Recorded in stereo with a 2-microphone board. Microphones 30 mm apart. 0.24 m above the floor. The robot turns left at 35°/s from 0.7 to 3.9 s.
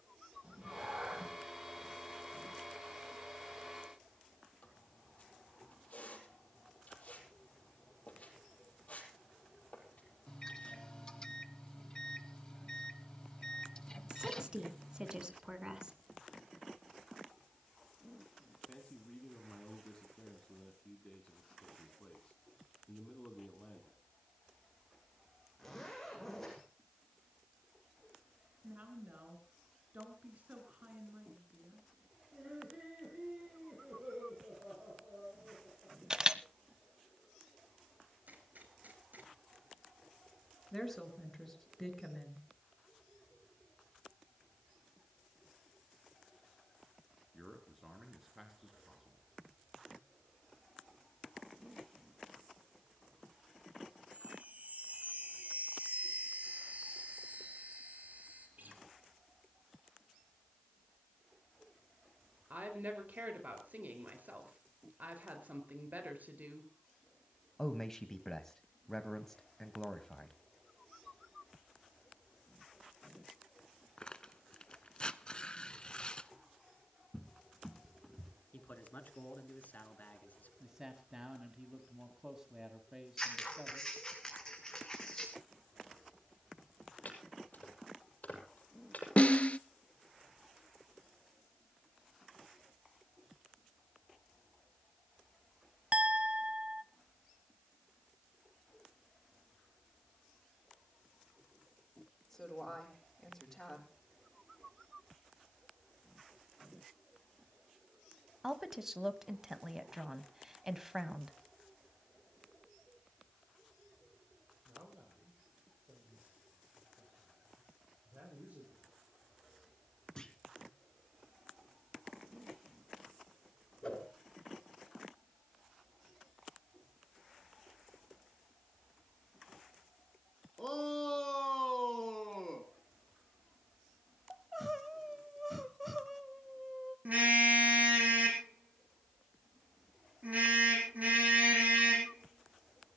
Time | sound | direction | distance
0.4 | a cat meowing | 30° right (ahead or behind) | 5.5 m
4.6 | a squeak | 50° left (ahead or behind) | 5 m
10.3 | a microwave | 25° left (ahead or behind) | 0.8 m
14.1 | a woman speaking | 30° right (ahead or behind) | 3 m
18.7 | a man speaking | 20° left (ahead or behind) | 2.5 m
25.6 | a zipper | 10° left (ahead or behind) | 8.5 m
28.6 | a woman speaking | 65° right (ahead or behind) | 3.5 m
32.3 | laughter | 35° right (ahead or behind) | 9.5 m
36.1 | a camera shutter | 25° right (ahead or behind) | 1.0 m
38.3 | a gunshot | 75° right (ahead or behind) | 5 m
40.7 | a woman speaking | 5° left (ahead or behind) | 4 m
47.3 | a man speaking | 5° right (ahead or behind) | 2.5 m
54.1 | a chime | 60° right (ahead or behind) | 5 m
58.6 | a guitar | 80° right | 5.5 m
62.5 | a woman speaking | 70° right (ahead or behind) | 4.5 m
67.6 | a man speaking | 15° left (ahead or behind) | 1.3 m
74.0 | tearing paper | 35° left (ahead or behind) | 0.7 m
77.1 | a cupboard door | 10° left (ahead or behind) | 2.0 m
78.5 | a man speaking | 65° left (ahead or behind) | 2.5 m
80.6 | a man speaking | 15° right (ahead or behind) | 1.9 m
83.2 | scissors | 15° left (ahead or behind) | 4 m
87.0 | chopping | 60° left (ahead or behind) | 6 m
89.2 | a snare drum | 50° left (ahead or behind) | 0.7 m
95.9 | a clink | 50° right (ahead or behind) | 0.7 m
102.3 | a woman speaking | 10° left (ahead or behind) | 8.5 m
108.4 | a woman speaking | 15° right (ahead or behind) | 1.4 m
114.7 | a man speaking | 65° right (ahead or behind) | 6 m
120.2 | a clunk | 25° left (ahead or behind) | 1.7 m
123.8 | a whoosh | 35° left (ahead or behind) | 3.5 m
130.6 | a shout | 15° left (ahead or behind) | 3.5 m
134.3 | crying | 5° right (ahead or behind) | 1.2 m
137.1 | a car horn | 55° right (ahead or behind) | 6 m